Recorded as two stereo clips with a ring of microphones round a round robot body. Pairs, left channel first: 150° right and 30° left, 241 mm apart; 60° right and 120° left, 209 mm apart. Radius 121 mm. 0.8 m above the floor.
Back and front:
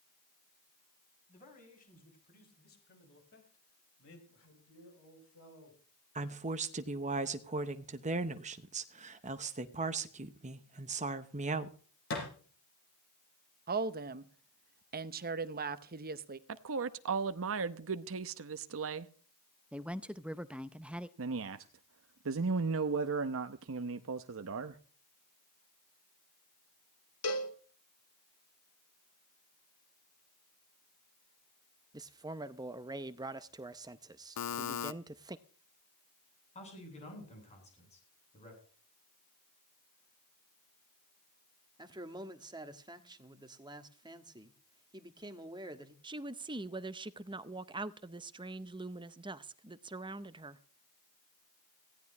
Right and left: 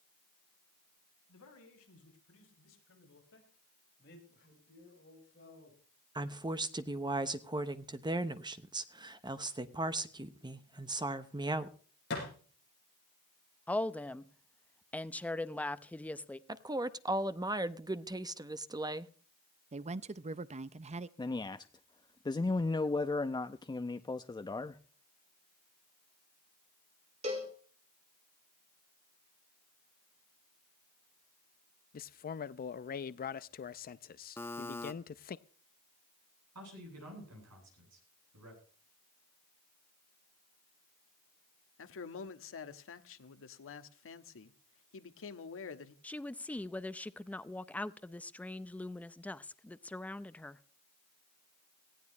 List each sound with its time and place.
1.3 s a man speaking: 90° right, 7 m; by 4.2 s 115° right, 5 m
4.3 s a man speaking: 115° right, 8.5 m
6.2 s a woman speaking: 65° left, 0.9 m
12.1 s a thud: 110° right, 8 m
13.7 s a woman speaking: 20° left, 0.9 m
16.5 s a woman speaking: 50° left, 0.8 m
19.7 s a woman speaking: 110° left, 0.6 m
21.2 s a man speaking: 5° left, 0.7 m
27.2 s a cowbell: 175° right, 2.5 m
31.9 s a man speaking: 40° right, 0.5 m
34.4 s a buzzer: 140° right, 0.7 m
36.5 s a man speaking: 145° left, 10 m
41.8 s a man speaking: 45° right, 1.4 m
46.0 s a woman speaking: 10° left, 0.6 m